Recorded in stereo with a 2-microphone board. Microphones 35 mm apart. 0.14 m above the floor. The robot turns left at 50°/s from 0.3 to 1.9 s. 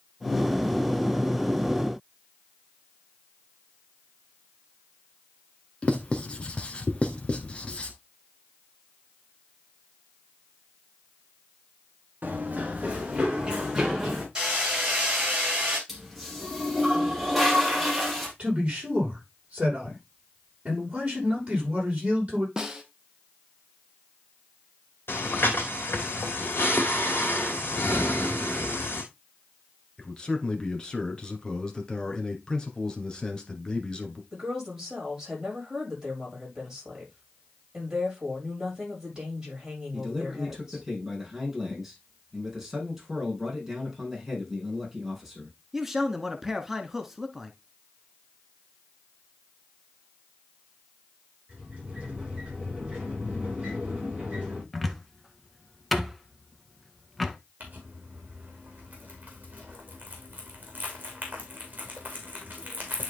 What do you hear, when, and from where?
5.8 s writing: 30° left (ahead or behind), 1.5 m
12.2 s running footsteps: 50° right (ahead or behind), 1.9 m; by 14.2 s 20° right (ahead or behind), 4 m
14.3 s hammering: 25° right (ahead or behind), 7.5 m
15.9 s a toilet flushing: 5° right (ahead or behind), 3 m
18.4 s a man speaking: 35° right (ahead or behind), 6.5 m
22.6 s a snare drum: 20° right (ahead or behind), 1.3 m
25.1 s breathing: 85° left, 2.5 m
30.0 s a man speaking: 20° left (ahead or behind), 1.8 m
34.3 s a woman speaking: 20° right (ahead or behind), 6.5 m
39.9 s a man speaking: 10° right (ahead or behind), 5 m
45.7 s a man speaking: 5° right (ahead or behind), 1.3 m
51.5 s a sliding door: 40° right (ahead or behind), 8 m
54.7 s a cupboard door: centre (ahead or behind), 0.9 m
57.6 s crumpling: 50° right (ahead or behind), 3.5 m